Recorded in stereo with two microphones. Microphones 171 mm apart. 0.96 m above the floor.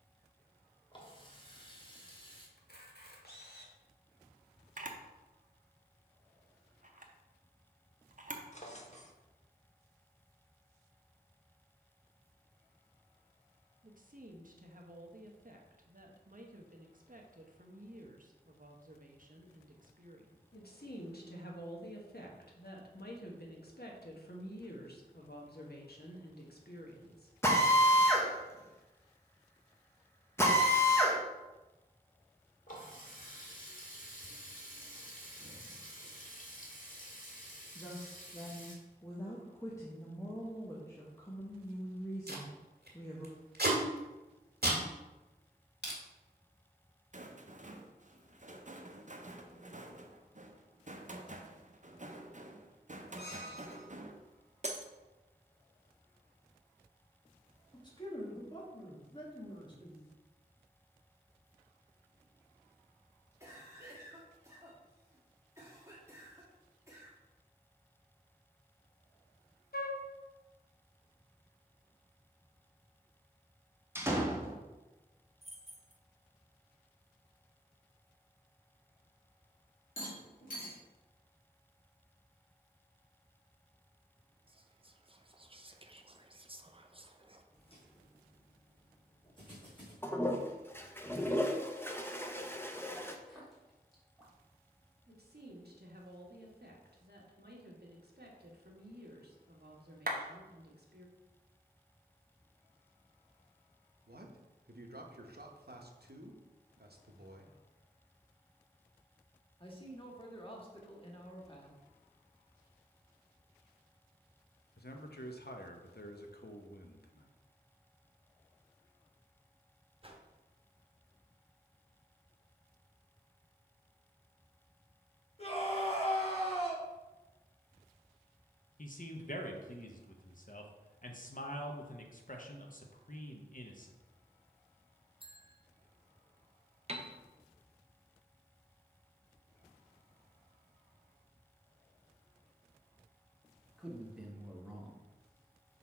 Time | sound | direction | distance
0.9 | a running tap | 30° left (ahead or behind) | 1.1 m
2.6 | a camera shutter | 65° left (ahead or behind) | 1.1 m
4.8 | a camera shutter | 50° right (ahead or behind) | 0.7 m
8.5 | a drawer | 45° left (ahead or behind) | 0.8 m
13.8 | a woman speaking | 55° right (ahead or behind) | 0.9 m
20.5 | a woman speaking | 65° left (ahead or behind) | 1.2 m
27.4 | a drill | 15° left (ahead or behind) | 1.1 m
32.7 | a running tap | 50° left (ahead or behind) | 1.6 m
37.8 | a woman speaking | 15° left (ahead or behind) | 1.0 m
42.3 | tape being pulled | 65° right (ahead or behind) | 1.7 m
45.8 | crushing | 80° left | 1.8 m
47.1 | a rattle | 45° right (ahead or behind) | 0.6 m
53.2 | a squeak | 80° left | 1.5 m
54.6 | breaking glass | 40° right (ahead or behind) | 0.7 m
57.7 | a man speaking | 25° left (ahead or behind) | 1.6 m
63.4 | a cough | 15° right (ahead or behind) | 1.7 m
69.7 | a flute | 65° left (ahead or behind) | 0.5 m
74.0 | a door slam | 15° right (ahead or behind) | 0.9 m
75.4 | keys jangling | 40° right (ahead or behind) | 0.5 m
80.0 | a rattle | 55° left (ahead or behind) | 2 m
84.5 | whispering | 35° right (ahead or behind) | 0.5 m
87.5 | footsteps | 35° left (ahead or behind) | 2.5 m
90.0 | a toilet flushing | 15° left (ahead or behind) | 0.5 m
93.3 | a splash | centre (ahead or behind) | 1.7 m
95.1 | a woman speaking | 70° right (ahead or behind) | 1.4 m
100.1 | a clap | 60° right (ahead or behind) | 0.9 m
104.1 | a man speaking | 70° right (ahead or behind) | 0.8 m
109.6 | a man speaking | 30° left (ahead or behind) | 1.3 m
114.8 | a man speaking | 70° left (ahead or behind) | 0.7 m
120.0 | a whoosh | 30° right (ahead or behind) | 0.8 m
125.4 | a scream | 35° left (ahead or behind) | 1.6 m
128.8 | a man speaking | 50° left (ahead or behind) | 0.8 m
135.2 | a bell | 30° right (ahead or behind) | 0.9 m
136.9 | a piano | 35° right (ahead or behind) | 0.6 m
143.8 | a man speaking | 5° right (ahead or behind) | 1.2 m